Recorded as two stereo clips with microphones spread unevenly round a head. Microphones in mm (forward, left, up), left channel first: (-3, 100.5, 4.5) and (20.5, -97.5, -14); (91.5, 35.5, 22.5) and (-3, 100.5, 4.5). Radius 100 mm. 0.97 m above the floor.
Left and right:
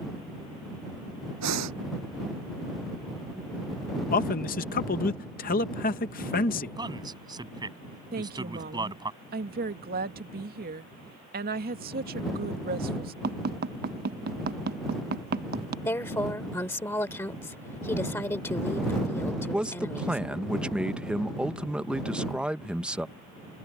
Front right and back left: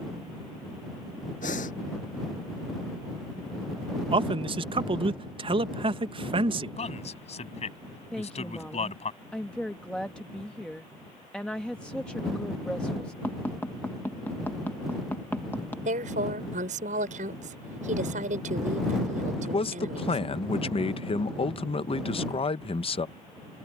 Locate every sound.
1.4 s breathing: 90° right
4.1 s a man speaking: 140° left
6.8 s a man speaking: 10° right
8.1 s a woman speaking: 125° right
13.2 s tapping: 120° right
15.8 s a woman speaking: 175° left
19.4 s a man speaking: 5° right